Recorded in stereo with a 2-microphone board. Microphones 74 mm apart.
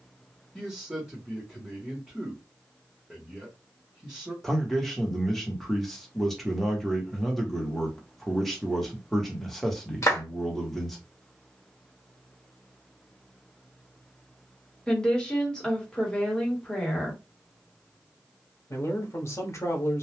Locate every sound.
0.6 s a man speaking: 5° right (ahead or behind), 1.0 m
4.4 s a man speaking: 5° left (ahead or behind), 0.9 m
10.0 s a clap: 40° left (ahead or behind), 1.1 m
14.9 s a woman speaking: 10° left (ahead or behind), 1.2 m
18.7 s a man speaking: 40° left (ahead or behind), 0.8 m